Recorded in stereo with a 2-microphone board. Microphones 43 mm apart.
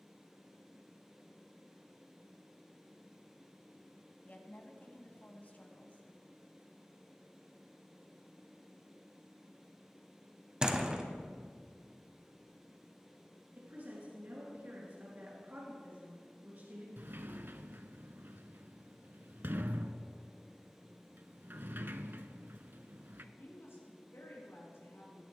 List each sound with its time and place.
4.2 s a woman speaking: 40° left (ahead or behind), 1.8 m
10.6 s a door slam: 20° right (ahead or behind), 1.0 m
13.6 s a woman speaking: 45° right (ahead or behind), 3 m
17.0 s a sliding door: 55° right (ahead or behind), 0.5 m
23.4 s a woman speaking: 75° left (ahead or behind), 5 m